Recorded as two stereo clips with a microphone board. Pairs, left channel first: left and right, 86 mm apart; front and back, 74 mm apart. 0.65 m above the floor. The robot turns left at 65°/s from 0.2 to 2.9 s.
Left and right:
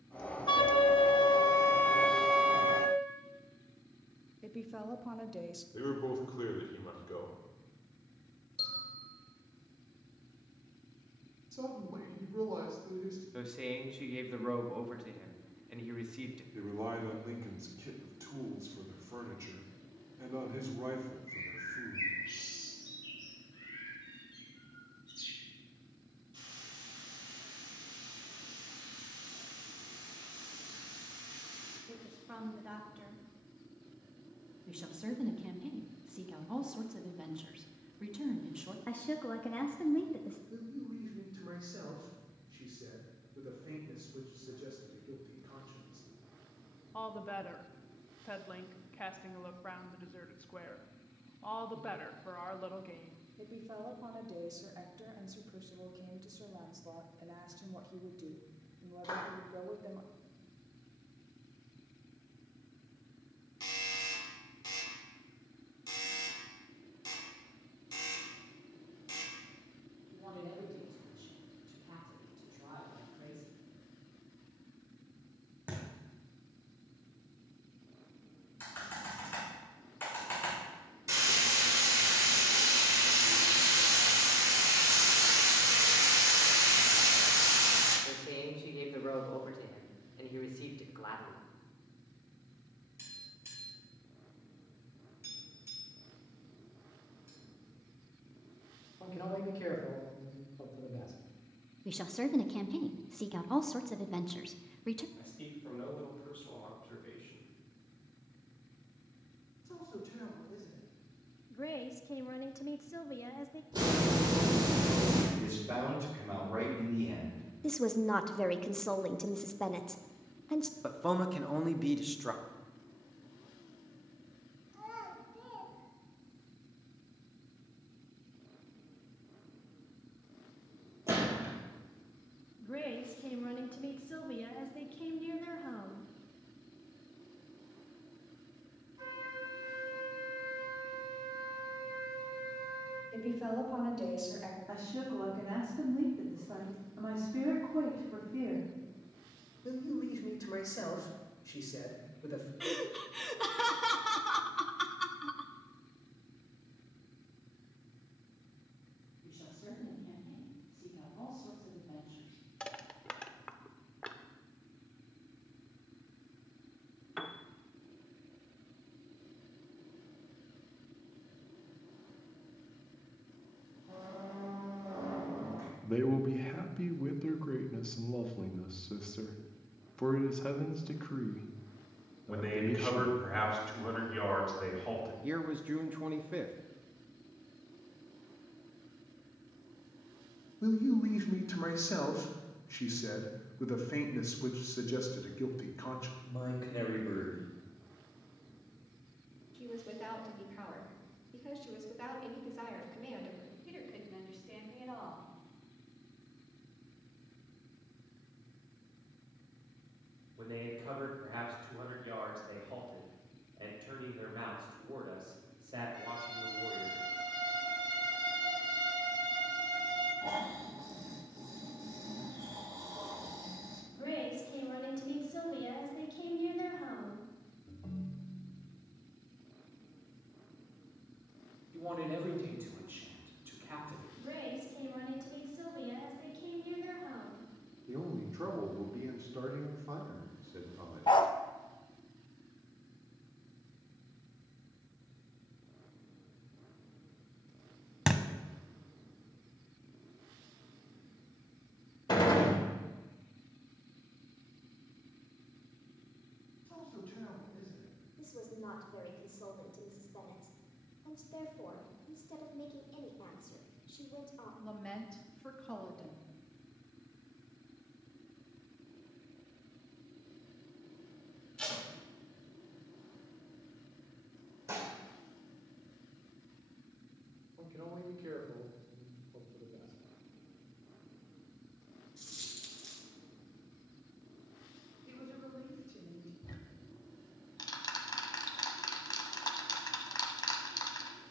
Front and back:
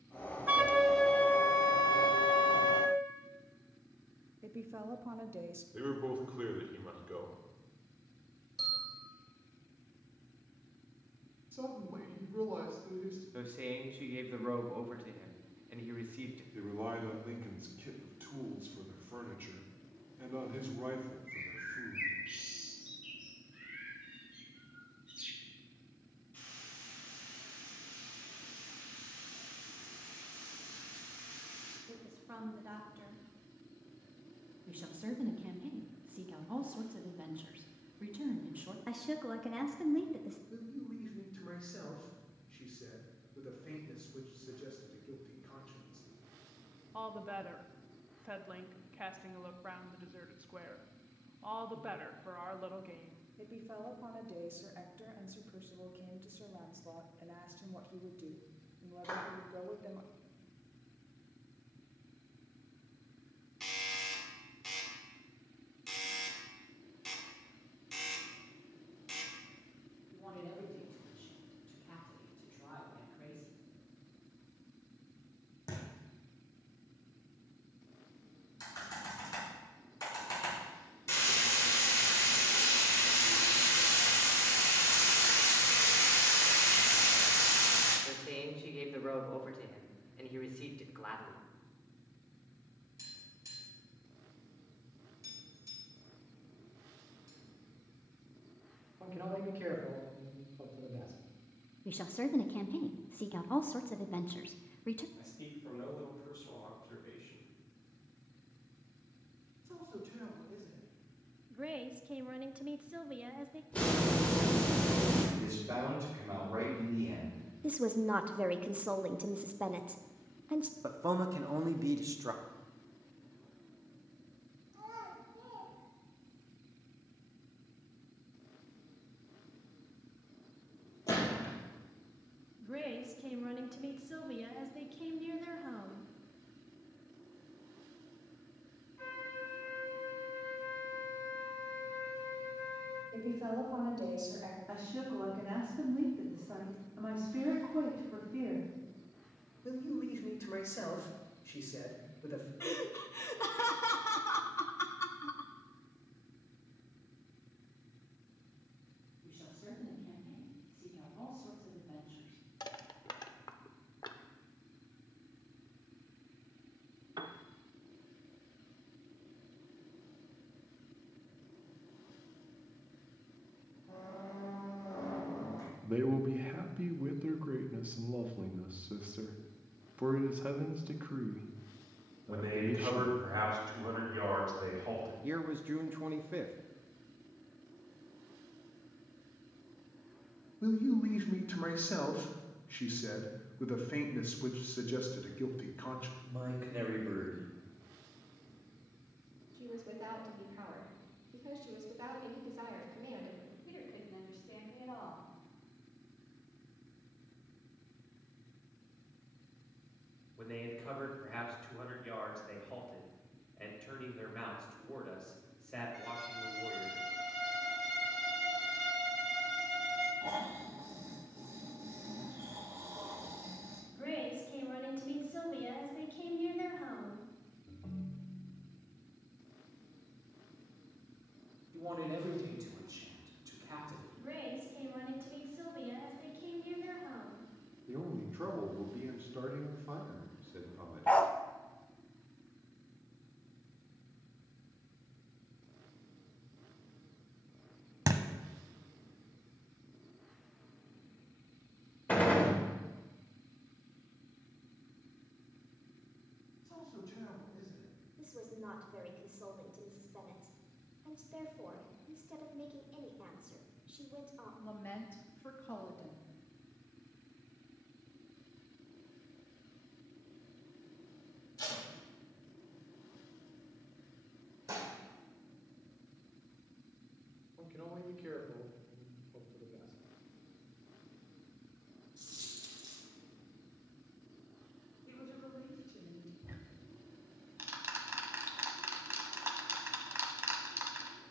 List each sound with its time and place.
0.5 s a flute: 115° left, 0.5 m; by 3.0 s 40° right, 0.5 m
4.4 s a woman speaking: 175° right, 0.6 m
5.7 s a man speaking: 115° left, 1.6 m
8.6 s a bell: 90° left, 2.5 m
11.5 s a woman speaking: 120° right, 2 m
13.3 s a man speaking: 160° right, 1.0 m
16.5 s a man speaking: 125° right, 2 m
21.3 s a bird: 105° left, 2.5 m
26.3 s frying: 65° right, 5.5 m
31.9 s a woman speaking: 150° right, 0.8 m
34.7 s a woman speaking: 155° right, 1.1 m
38.9 s a woman speaking: 95° left, 0.7 m
40.5 s a man speaking: 75° right, 1.6 m
46.9 s a woman speaking: 140° left, 0.6 m
53.4 s a woman speaking: 125° right, 1.1 m
59.0 s a clap: 55° left, 4 m
63.6 s a doorbell: 80° left, 2 m
70.1 s a man speaking: 70° right, 3.5 m
75.7 s a thud: 20° right, 3 m
78.6 s typing on a keyboard: 25° left, 5 m
81.1 s frying: 45° right, 3 m
88.0 s a man speaking: 75° left, 1.7 m
93.0 s tapping: 145° right, 4.5 m
99.0 s a man speaking: 130° left, 1.9 m
101.8 s a woman speaking: 10° left, 0.6 m
105.2 s a man speaking: 20° left, 4.5 m
109.7 s a man speaking: 130° left, 2.5 m
111.5 s a woman speaking: 120° left, 0.6 m
113.7 s a hiss: 70° right, 3 m
115.3 s a man speaking: 140° right, 3 m
117.6 s a woman speaking: 165° left, 0.5 m
120.8 s a man speaking: straight behind, 0.7 m
124.7 s a child speaking: 165° right, 2.5 m
131.1 s a gunshot: 35° right, 3.5 m
132.6 s a woman speaking: 100° left, 0.9 m
139.0 s a flute: 55° right, 4 m
143.1 s a woman speaking: 175° right, 4.5 m
144.7 s a woman speaking: 120° right, 1.8 m
149.6 s a man speaking: 50° left, 2 m
152.6 s laughter: straight ahead, 0.8 m
159.2 s a woman speaking: 60° left, 3 m
162.6 s crushing: 15° left, 0.6 m
167.2 s a piano: straight behind, 0.5 m
173.9 s a squeak: 35° right, 3 m
175.8 s a man speaking: 155° left, 0.9 m
182.3 s a man speaking: straight behind, 4 m
185.2 s a man speaking: 145° right, 0.6 m
190.6 s a man speaking: 50° left, 1.3 m
196.2 s a man speaking: 125° left, 2.5 m
199.5 s a woman speaking: straight behind, 2 m
203.7 s a woman speaking: 5° right, 3 m
210.4 s a man speaking: 80° right, 3.5 m
215.9 s a violin: 90° right, 5 m
220.2 s snoring: 130° right, 1.7 m
223.9 s a woman speaking: 60° left, 3.5 m
227.7 s a ringtone: 45° left, 1.0 m
231.7 s a man speaking: 150° right, 3 m
234.2 s a woman speaking: 125° right, 3.5 m
237.9 s a man speaking: 125° right, 2 m
241.1 s a dog barking: 70° left, 0.5 m
248.1 s a thud: 170° right, 0.7 m
252.1 s a gunshot: 65° left, 2 m
256.6 s a man speaking: 20° left, 5.5 m
258.2 s a woman speaking: 110° left, 2 m
264.6 s a woman speaking: 20° left, 1.1 m
271.6 s tape being pulled: 15° left, 2 m
274.7 s dishes clattering: 145° right, 1.6 m
277.6 s a man speaking: 100° right, 2.5 m
282.2 s a dropped coin: 175° left, 2.5 m
285.1 s a woman speaking: 35° right, 3.5 m
286.4 s ticking: 125° left, 1.2 m